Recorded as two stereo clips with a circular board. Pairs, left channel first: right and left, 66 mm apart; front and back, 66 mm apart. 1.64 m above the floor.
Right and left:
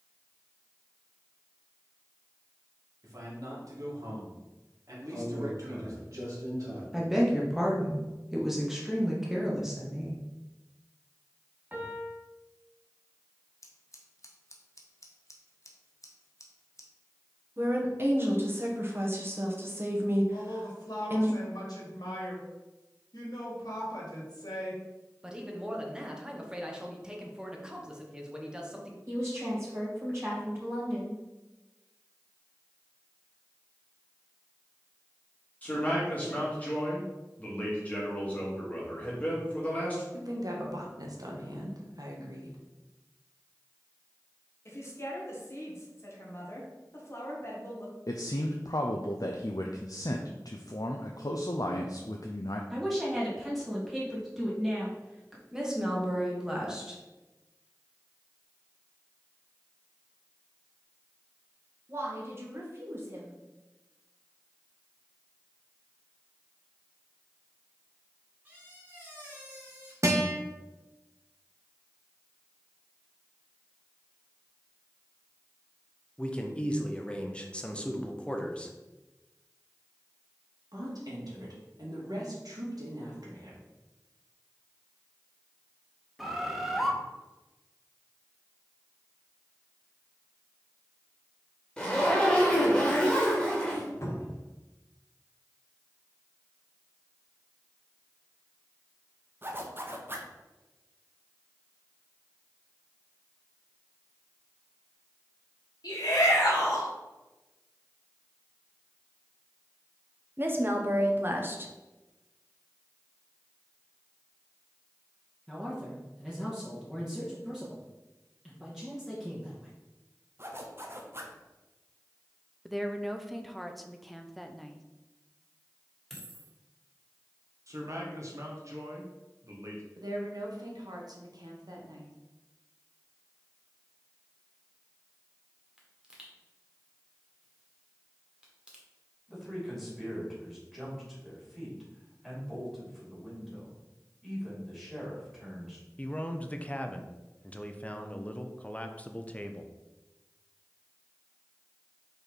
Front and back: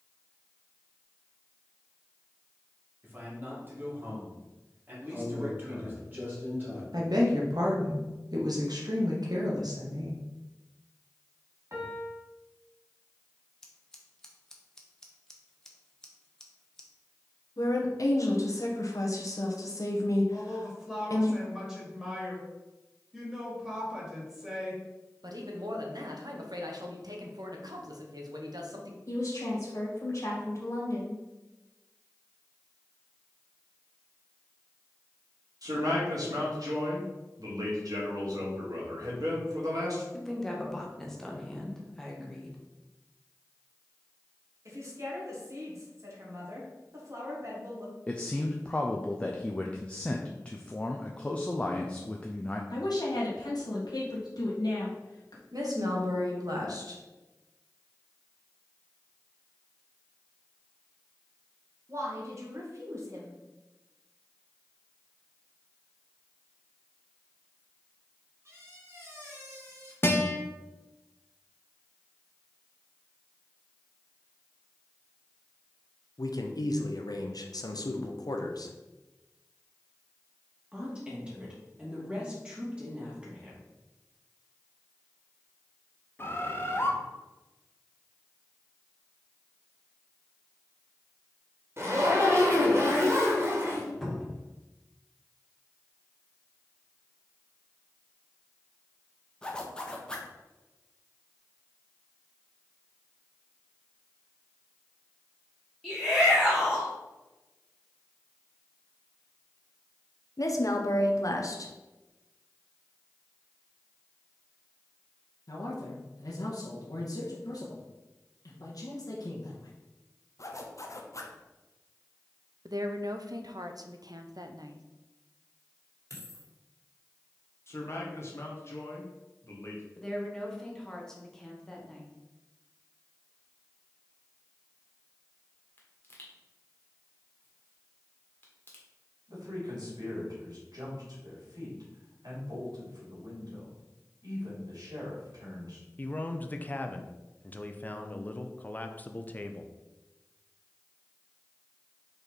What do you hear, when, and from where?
3.0 s a man speaking: 125° left, 2 m
5.1 s a man speaking: 120° left, 2.5 m
6.9 s a woman speaking: 175° left, 1.0 m
11.7 s a piano: 150° left, 1.7 m
13.6 s scissors: 80° right, 0.9 m
17.6 s a woman speaking: 35° left, 1.3 m
20.3 s a woman speaking: 100° right, 2.5 m
25.2 s a man speaking: 165° left, 1.1 m
29.1 s a woman speaking: 45° left, 2 m
35.6 s a man speaking: 160° right, 2.5 m
40.1 s a woman speaking: 85° left, 1.2 m
44.6 s a woman speaking: 140° right, 1.9 m
48.1 s a man speaking: 75° right, 0.5 m
52.7 s a woman speaking: straight ahead, 2 m
55.5 s a woman speaking: 170° left, 1.7 m
61.9 s a woman speaking: 140° left, 1.7 m
68.5 s a squeak: 145° left, 2 m
70.0 s a guitar: 50° left, 1.0 m
76.2 s a man speaking: 15° right, 0.9 m
80.7 s a woman speaking: 105° left, 2.5 m
86.2 s a bird: 5° left, 0.9 m
91.8 s a zipper: 160° right, 1.7 m
94.0 s a cupboard door: 85° right, 1.5 m
99.4 s a zipper: 70° left, 0.9 m
105.8 s a shout: 85° right, 1.7 m
110.4 s a woman speaking: 35° left, 1.0 m
115.5 s a man speaking: 10° left, 1.2 m
120.4 s a zipper: 40° left, 0.9 m
122.7 s a woman speaking: straight behind, 0.6 m
126.1 s a dropped coin: straight ahead, 2.0 m
127.7 s a man speaking: 50° left, 1.4 m
130.0 s a woman speaking: 85° left, 1.3 m
135.8 s a pop: 25° left, 1.4 m
139.3 s a man speaking: straight behind, 3 m
146.0 s a man speaking: 40° right, 0.5 m